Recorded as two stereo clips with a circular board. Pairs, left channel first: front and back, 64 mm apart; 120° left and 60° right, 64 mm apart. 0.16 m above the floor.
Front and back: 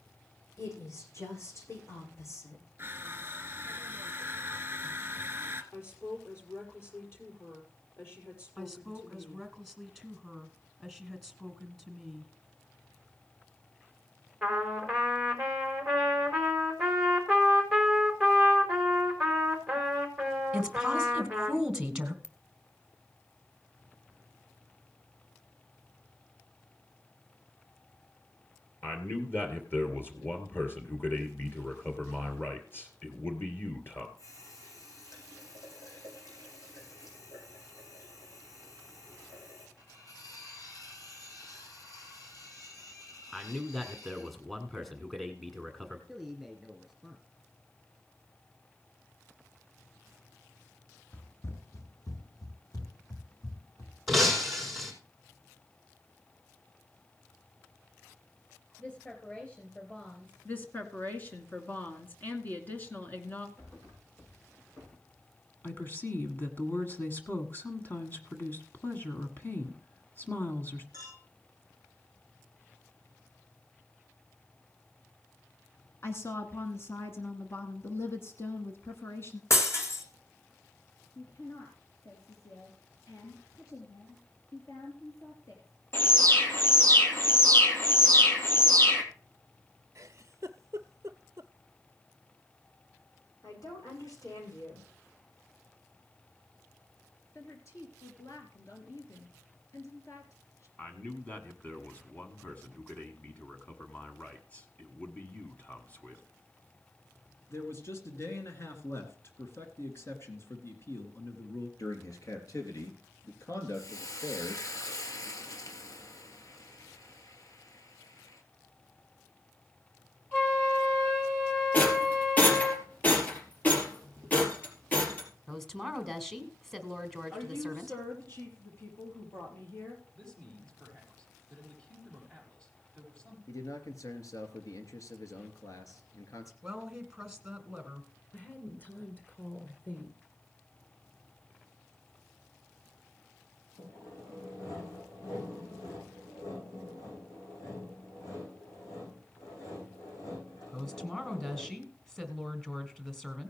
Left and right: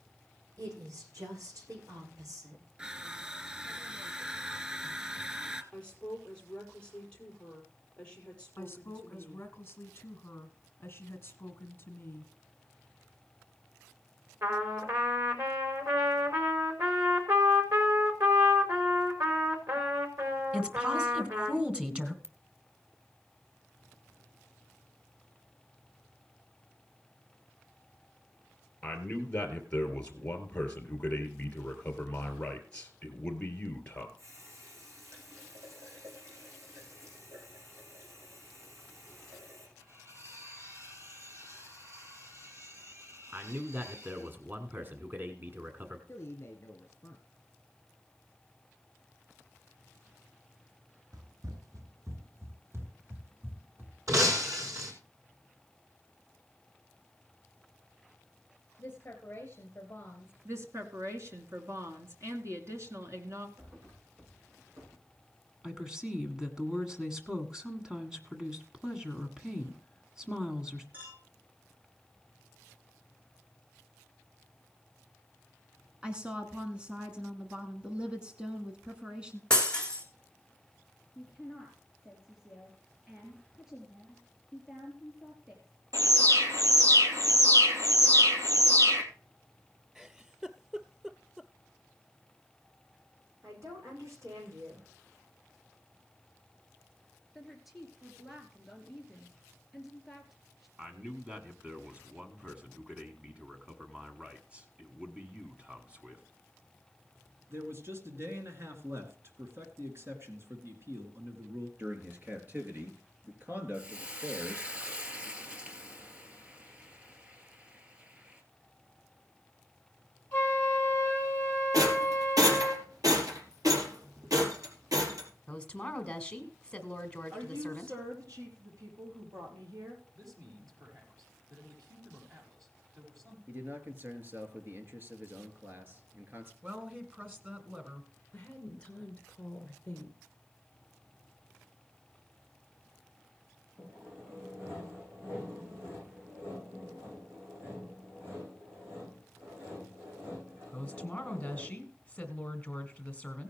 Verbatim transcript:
It is just the opposite. I spoke as recklessly to her as she had spoken to me. I spoke as recklessly to her as she had spoken to me. It's positive cruelty to her. I knew that if there was one person who could aid me to recover my rights, it would be you, Tom. I knew that if there was one person who could aid me to recover... Still, he made no response. This preparation for bonds. This preparation for bonds and the additional igno... I perceived that the words they spoke sometimes produced pleasure or pain, smiles or... I saw upon the sides and on the bottom the livid stone with perforation. You cannot, said Cecile, and, touching him, he found himself fixed. I don't understand you. Then her teeth were black and uneven, and in fact... I knew that if there was one person who could aid me to recover my rights, it would be you, Tom Swift. There was just a day and a half left to perfect the exceptions for the appeal under the rule. During his captivity, the conduct of affairs... Goes tomorrow, does she? Said Lord George to the servant. Are you, sir, the chief of the people who brought me here? This means, perhaps, that in the kingdom of Atlas, there was some... He did not concern himself with the interests of his own class, and consequently... Well, he pressed that lever. I hadn't time to call or think. Goes tomorrow, does she? Said Lord George to the servant.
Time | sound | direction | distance
0.6 | a woman speaking | 35° right | 9 m
2.8 | crushing | 130° right | 1.8 m
5.7 | a woman speaking | 50° left | 5 m
8.6 | a woman speaking | 85° left | 1.8 m
14.4 | a trumpet | 90° right | 5 m
20.5 | a woman speaking | 115° right | 1.7 m
22.2 | a ringtone | 105° right | 1.2 m
28.8 | a man speaking | 55° left | 3 m
34.2 | a running tap | 25° right | 7 m
39.8 | cutlery clinking | 15° right | 3 m
43.3 | a man speaking | 85° right | 1.5 m
46.1 | a man speaking | 95° left | 1.9 m
51.1 | running footsteps | 60° right | 1.2 m
54.1 | breaking glass | 85° right | 5 m
58.8 | a woman speaking | 65° left | 2.5 m
60.5 | a woman speaking | 50° right | 2 m
63.6 | a thud | 35° right | 9 m
65.6 | a woman speaking | 10° left | 1.6 m
70.9 | a clink | straight ahead | 8 m
76.0 | a woman speaking | 5° left | 1.3 m
79.5 | breaking glass | 45° left | 2 m
81.2 | a woman speaking | 20° left | 3.5 m
85.9 | an alarm | 50° right | 2.5 m
90.0 | a giggle | 140° right | 0.6 m
93.4 | a woman speaking | 20° right | 9.5 m
97.3 | a woman speaking | 30° left | 3 m
100.8 | a man speaking | 15° right | 1.6 m
107.5 | a man speaking | 30° right | 2.5 m
111.8 | a man speaking | 5° right | 3.5 m
113.7 | frying | 10° left | 2 m
120.3 | a flute | 60° left | 5 m
121.7 | a rattle | 60° right | 4 m
125.5 | a woman speaking | 85° left | 1.2 m
127.3 | a woman speaking | 50° right | 5.5 m
130.1 | a man speaking | 75° right | 6 m
133.5 | a man speaking | 10° right | 2.5 m
136.6 | a woman speaking | 110° right | 2.0 m
138.3 | a woman speaking | 55° left | 2.5 m
143.8 | sawing | 5° right | 7.5 m
150.7 | a woman speaking | 80° left | 1.6 m